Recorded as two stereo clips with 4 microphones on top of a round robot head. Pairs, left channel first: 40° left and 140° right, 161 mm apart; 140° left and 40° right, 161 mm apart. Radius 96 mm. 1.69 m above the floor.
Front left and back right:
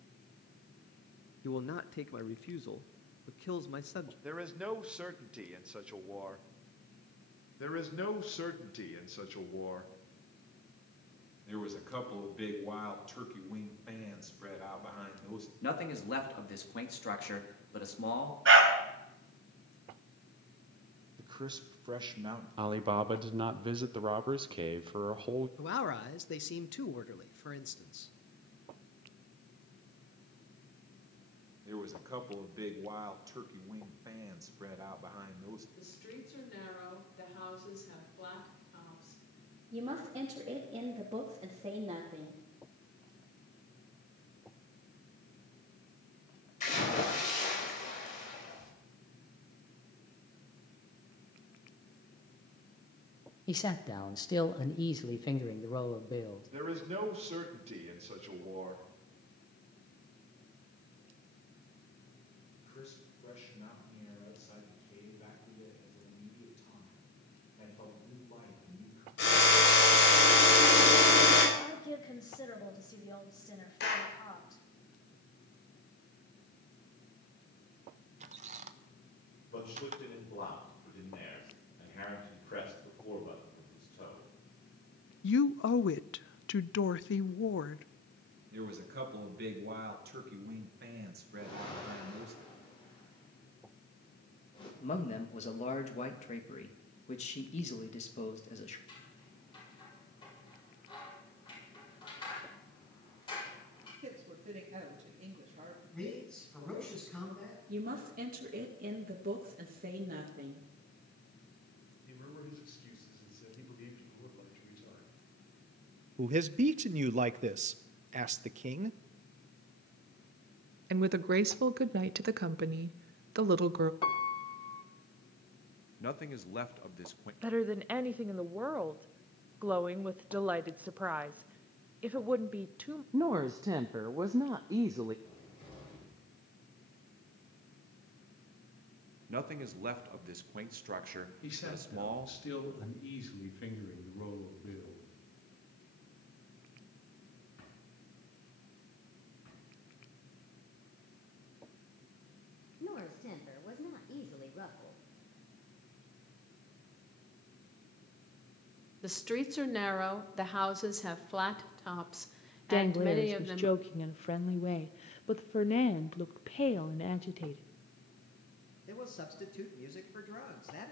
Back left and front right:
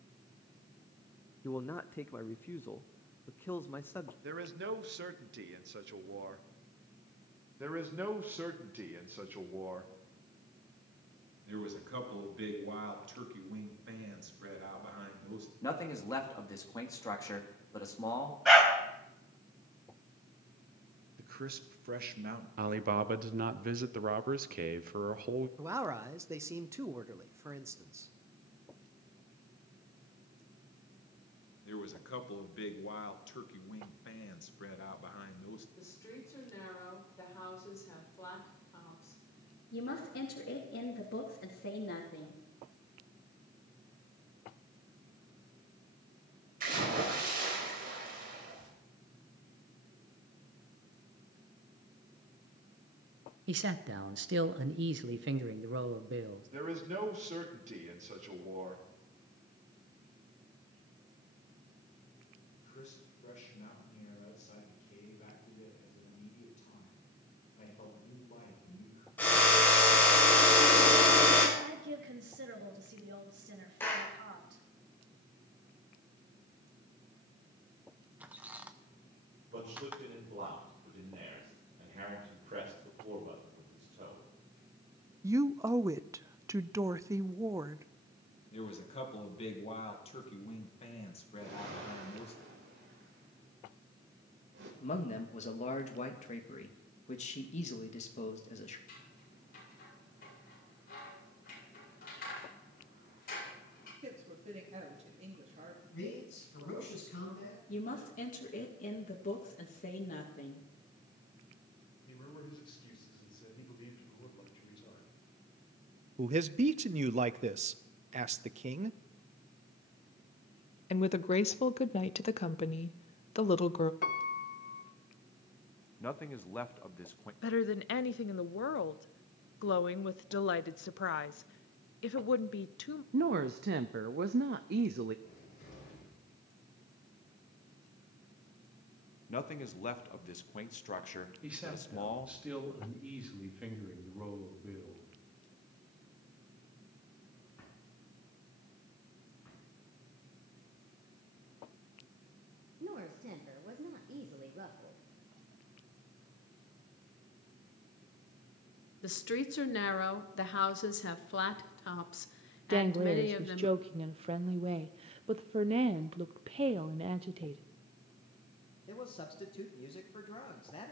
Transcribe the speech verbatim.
He will not take my refusal, but kills my subjects. There is no certainty in such a war. There is no certainty in such a war. There was a couple of big wild turkey-winged fans spread out behind those. Nothing is left of this quaint structure but a small... The crisp, fresh mountain. Ali Baba did not visit the robber's cave for a whole... To our eyes, they seem too orderly, for instance. There was a couple of big wild turkey-winged fans spread out behind those. The streets are narrow, the houses have flat tops. You must enter it in the books and say nothing. He sat down, still uneasily fingering the roll of bills. There is no certainty in such a war. Crisp, fresh mountain air outside the cave acted as an immediate tonic. I felt new life and new courage. I'd give considerable to see the old sinner fall out. But Schlitten and Blount put in theirs, and Harrington pressed the floor button with his toe. You owe it to Dorothy Ward. There was a couple of big wild turkey-winged fans spread out behind those. Among them was a large white drapery, which she easily disposed as a sh Kits were fitting out in English harbor. Meets ferocious combat. You must enter it in the books and say nothing. He murmured his excuses and said he believed you would like to return. Who has beaten you like this? Asked the king. And with a graceful good night to the company, the little girl... Nothing is left of this quaint... Better than anything in the world, glowing with delighted surprise. If it wouldn't be too... Nora's temper was not easily... Nothing is left of this quaint structure. He sat a small... Down, still uneasily fingering the roll of bills. Nora's temper was not easily ruffled. The streets are narrow, the houses have flat tops. Danglars was them... joking in a friendly way, but Fernand looked pale and agitated. They will substitute music for drugs. That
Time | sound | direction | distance
1.4 | a man speaking | 60° left | 0.5 m
4.2 | a man speaking | 55° right | 1.2 m
7.6 | a man speaking | 40° left | 1.6 m
11.5 | a man speaking | 45° right | 4 m
15.6 | a man speaking | 70° left | 2.5 m
18.4 | a dog barking | 130° right | 3.5 m
21.2 | a man speaking | 75° right | 1.3 m
22.6 | a man speaking | 80° right | 1.0 m
25.6 | a man speaking | 35° left | 0.9 m
31.6 | a man speaking | 150° left | 1.7 m
35.8 | a woman speaking | 65° left | 7.5 m
39.7 | a woman speaking | 155° left | 3 m
46.6 | a splash | 5° right | 5.5 m
53.5 | a man speaking | 25° right | 1.1 m
56.5 | a man speaking | 85° right | 4.5 m
62.5 | a man speaking | 90° left | 6 m
69.2 | a drill | 60° left | 8 m
71.5 | a woman speaking | 25° right | 3.5 m
73.8 | a clap | 60° left | 5 m
78.2 | a squeak | 115° right | 0.6 m
79.5 | a man speaking | 5° left | 7 m
85.2 | a woman speaking | 30° left | 0.6 m
88.5 | a man speaking | 165° right | 2.5 m
91.3 | a whoosh | 20° right | 6.5 m
94.8 | a man speaking | 90° left | 2.5 m
98.9 | scissors | 105° left | 9 m
104.0 | a woman speaking | 90° right | 3.5 m
105.9 | a man speaking | 125° left | 8.5 m
107.7 | a woman speaking | straight behind | 2.5 m
112.1 | a man speaking | 80° left | 5.5 m
116.2 | a man speaking | 90° right | 0.6 m
120.9 | a woman speaking | 165° right | 0.6 m
124.0 | a piano | 100° left | 1.1 m
126.0 | a man speaking | 60° left | 0.6 m
127.4 | a woman speaking | 140° left | 0.6 m
133.1 | a woman speaking | 70° right | 0.6 m
135.2 | a cupboard door | 100° left | 9.5 m
139.3 | a man speaking | 175° right | 1.2 m
141.4 | a man speaking | 40° left | 3 m
147.6 | a drawer | 65° left | 7 m
152.8 | a woman speaking | straight ahead | 1.4 m
159.0 | a woman speaking | 130° left | 1.3 m
162.7 | a woman speaking | 5° left | 0.5 m
168.9 | a man speaking | 80° left | 1.7 m